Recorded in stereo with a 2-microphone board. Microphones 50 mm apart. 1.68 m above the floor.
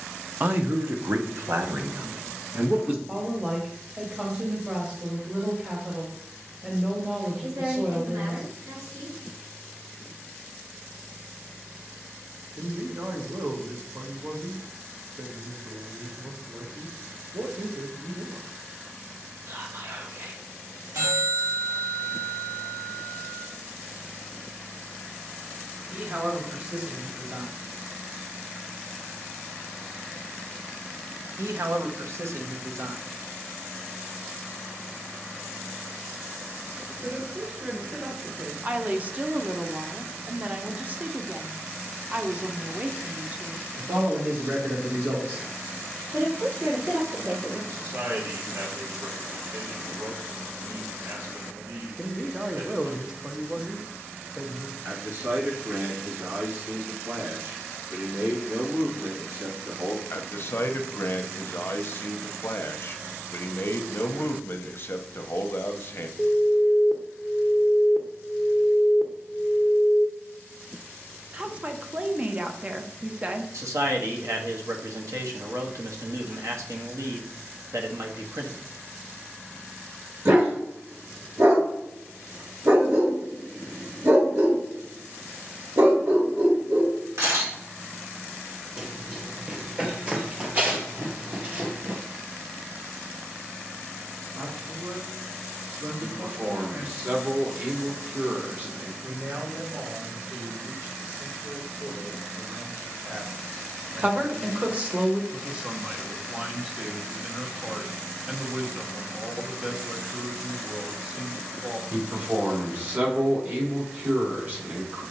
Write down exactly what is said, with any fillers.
I heard a great clattering coming. And what was Paula like? I'd come to Nebraska with little capital and no knowledge of the soil there. In the eyes well, this funny wasn't, said Mister Elizabeth politely. What is it you want? Am I okay? He, however, persisted in his design. He, however, persisted in his design. I lay still a little while, and then I went to sleep again. I was only awake when you two. Follow his record of the results. But of course you're going to sit up the paper. Society has a personal opinion of works and needs to ask them to leave. Indeed, I will, Miss Bunny Bunny. At the sight of Grant, his eyes seemed to flash, but he made no movement except to hold. At the sight of Grant, his eyes seemed to flash, but he made no movement except to hold out his hand. How's my clay made out there, he said. Society, at his representation, wrote to Mister Newton asking leave that it might be printed. Performed several able cures. We nailed them on to reach the central portal of the Rancher Cabin. Cover and cook slowly with the sunlight of the flying stages in her heart, and the wisdom of all the best lecturers in the world seemed to fall. He performed several able cures and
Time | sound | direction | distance
0.4 | a man speaking | 35° right (ahead or behind) | 0.7 m
3.1 | a woman speaking | 30° right (ahead or behind) | 1.5 m
7.4 | a woman speaking | 80° right | 1.5 m
12.6 | a man speaking | 70° right (ahead or behind) | 1.4 m
19.5 | whispering | 75° right (ahead or behind) | 3 m
20.9 | a bell | 80° right | 2.5 m
25.9 | a man speaking | 35° right (ahead or behind) | 2 m
31.4 | a man speaking | 60° right (ahead or behind) | 0.9 m
37.0 | a woman speaking | 35° right (ahead or behind) | 1.8 m
38.6 | a woman speaking | 30° right (ahead or behind) | 0.7 m
43.8 | a man speaking | 65° right (ahead or behind) | 1.8 m
46.1 | a woman speaking | 70° right (ahead or behind) | 3 m
47.7 | a man speaking | 65° right (ahead or behind) | 3.5 m
52.0 | a man speaking | 15° right (ahead or behind) | 0.8 m
54.8 | a man speaking | 70° right (ahead or behind) | 2.5 m
60.1 | a man speaking | 50° left (ahead or behind) | 0.8 m
66.2 | an alarm | centre (ahead or behind) | 0.8 m
71.3 | a woman speaking | 25° right (ahead or behind) | 0.8 m
73.5 | a man speaking | 90° right | 1.3 m
80.2 | a dog barking | 55° right (ahead or behind) | 2.5 m
87.2 | a camera shutter | 75° right (ahead or behind) | 3.5 m
88.8 | running footsteps | 10° right (ahead or behind) | 2 m
94.3 | a man speaking | 75° right (ahead or behind) | 3 m
96.0 | a man speaking | 35° right (ahead or behind) | 1.3 m
99.0 | a man speaking | 70° right (ahead or behind) | 3.5 m
104.0 | a woman speaking | 30° right (ahead or behind) | 1.2 m
105.3 | a man speaking | 30° right (ahead or behind) | 1.4 m
111.9 | a man speaking | 45° right (ahead or behind) | 2.5 m